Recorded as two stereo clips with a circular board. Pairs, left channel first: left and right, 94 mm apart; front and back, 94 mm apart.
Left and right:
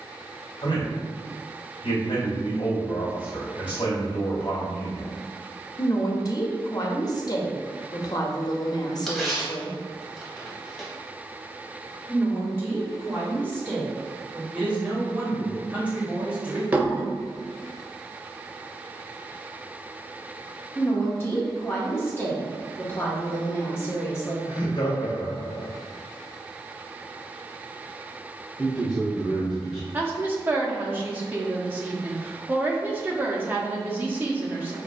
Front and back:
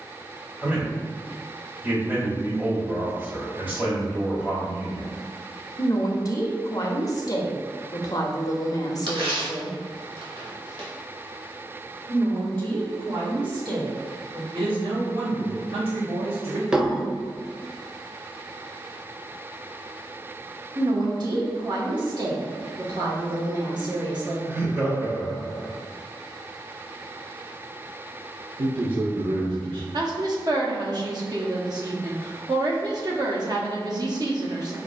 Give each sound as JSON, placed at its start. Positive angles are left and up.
{"t": 0.6, "sound": "a man speaking", "azimuth_deg": 110, "distance_m": 1.6}
{"t": 5.8, "sound": "a woman speaking", "azimuth_deg": 45, "distance_m": 0.6}
{"t": 9.1, "sound": "tearing paper", "azimuth_deg": 180, "distance_m": 1.2}
{"t": 12.1, "sound": "a woman speaking", "azimuth_deg": -155, "distance_m": 1.5}
{"t": 14.5, "sound": "a man speaking", "azimuth_deg": -165, "distance_m": 1.6}
{"t": 16.7, "sound": "dishes clattering", "azimuth_deg": -120, "distance_m": 0.5}
{"t": 20.8, "sound": "a woman speaking", "azimuth_deg": 150, "distance_m": 1.1}
{"t": 24.4, "sound": "laughter", "azimuth_deg": 110, "distance_m": 1.0}
{"t": 28.6, "sound": "a man speaking", "azimuth_deg": -170, "distance_m": 0.7}
{"t": 29.9, "sound": "a woman speaking", "azimuth_deg": -155, "distance_m": 0.8}